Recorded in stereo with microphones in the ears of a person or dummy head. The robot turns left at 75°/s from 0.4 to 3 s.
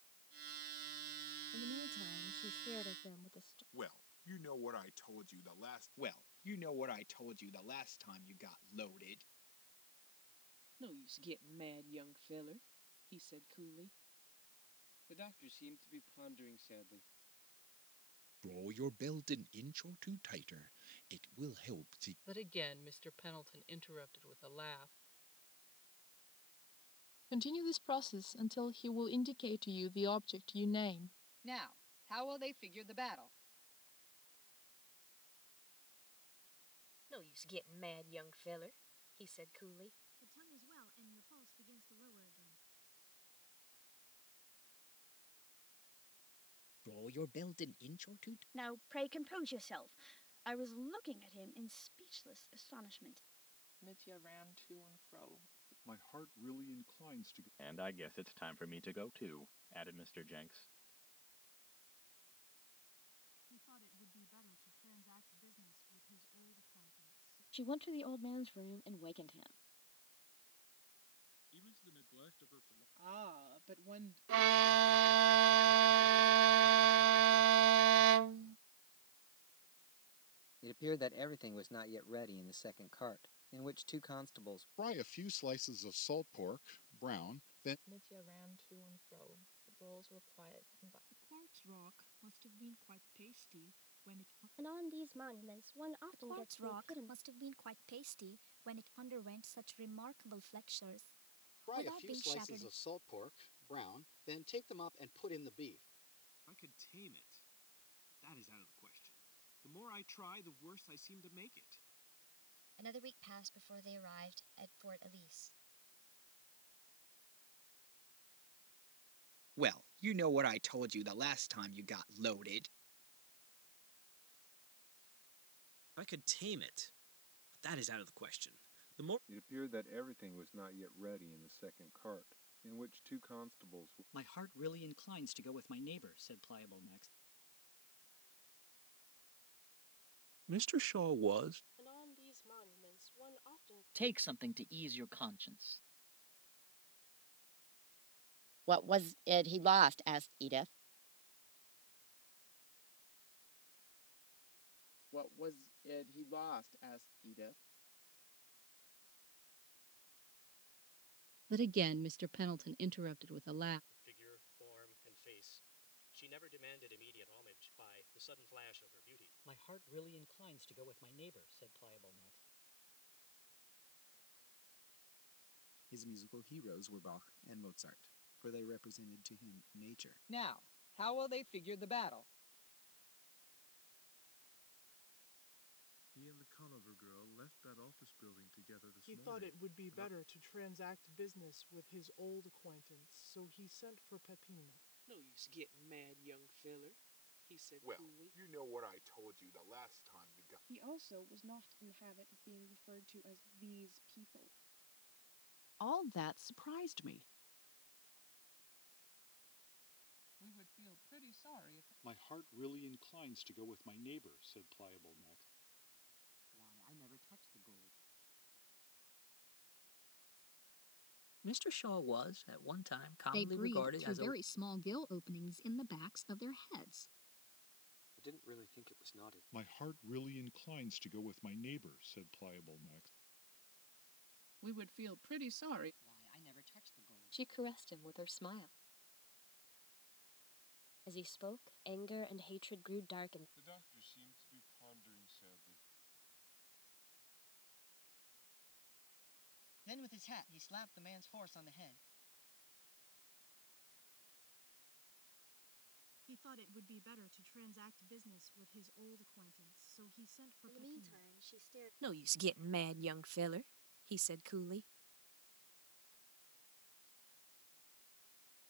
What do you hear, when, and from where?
1.5 s a woman speaking: 100° right; by 3.6 s 150° left
3.7 s a man speaking: 75° left (ahead or behind)
6.0 s a man speaking: 45° left (ahead or behind)
10.8 s a woman speaking: 30° right (ahead or behind)
15.1 s a man speaking: 40° left (ahead or behind)
18.4 s a man speaking: 45° right (ahead or behind)
22.3 s a woman speaking: 5° left (ahead or behind)
27.3 s a woman speaking: 25° left (ahead or behind)
31.4 s a woman speaking: 5° right (ahead or behind)
37.1 s a woman speaking: 5° left (ahead or behind)
40.2 s a woman speaking: 60° right (ahead or behind)
46.9 s a man speaking: 35° left (ahead or behind)
48.5 s a woman speaking: 5° left (ahead or behind)
53.8 s a woman speaking: 5° left (ahead or behind)
55.9 s a man speaking: 20° left (ahead or behind)
57.6 s a man speaking: 10° left (ahead or behind)
63.5 s a woman speaking: 85° left
67.5 s a woman speaking: 30° left (ahead or behind)
71.5 s a man speaking: 65° left (ahead or behind)
73.0 s a woman speaking: 40° right (ahead or behind)
74.3 s a violin: 65° right (ahead or behind)
80.6 s a man speaking: 20° left (ahead or behind)
84.8 s a man speaking: 40° left (ahead or behind)
87.9 s a woman speaking: 5° right (ahead or behind)
91.1 s a woman speaking: 40° right (ahead or behind)
94.6 s a woman speaking: 15° right (ahead or behind)
96.1 s a woman speaking: 85° right
101.7 s a man speaking: 30° left (ahead or behind)
106.5 s a man speaking: 15° left (ahead or behind)
112.8 s a woman speaking: 70° right (ahead or behind)
119.6 s a man speaking: 55° right (ahead or behind)
126.0 s a man speaking: 65° right (ahead or behind)
129.3 s a man speaking: 10° right (ahead or behind)
134.1 s a man speaking: 75° left (ahead or behind)
140.5 s a man speaking: 60° right (ahead or behind)
141.8 s a woman speaking: 35° left (ahead or behind)
143.9 s a man speaking: 10° right (ahead or behind)
148.7 s a woman speaking: 35° right (ahead or behind)
155.1 s a woman speaking: 55° left (ahead or behind)
161.5 s a woman speaking: 45° right (ahead or behind)
163.9 s a man speaking: 55° left (ahead or behind)
169.4 s a man speaking: 35° left (ahead or behind)
175.9 s a man speaking: 75° left (ahead or behind)
180.3 s a woman speaking: 35° left (ahead or behind)
186.2 s a man speaking: 80° left
189.1 s a woman speaking: 70° left (ahead or behind)
195.1 s a woman speaking: 45° right (ahead or behind)
197.8 s a man speaking: 15° right (ahead or behind)
200.7 s a woman speaking: 45° right (ahead or behind)
205.8 s a woman speaking: 70° left (ahead or behind)
210.4 s a woman speaking: 15° left (ahead or behind)
212.0 s a man speaking: 25° left (ahead or behind)
216.5 s a man speaking: 15° right (ahead or behind)
221.4 s a man speaking: 85° left
223.3 s a woman speaking: 20° left (ahead or behind)
228.2 s a man speaking: 30° left (ahead or behind)
229.5 s a man speaking: 35° left (ahead or behind)
234.6 s a woman speaking: 80° right
236.0 s a man speaking: 35° left (ahead or behind)
237.3 s a woman speaking: 30° left (ahead or behind)
241.1 s a woman speaking: 30° left (ahead or behind)
243.6 s a man speaking: 25° left (ahead or behind)
249.9 s a man speaking: 40° left (ahead or behind)
256.3 s a woman speaking: 60° right (ahead or behind)
260.7 s a woman speaking: 65° right (ahead or behind)
262.0 s a woman speaking: 80° right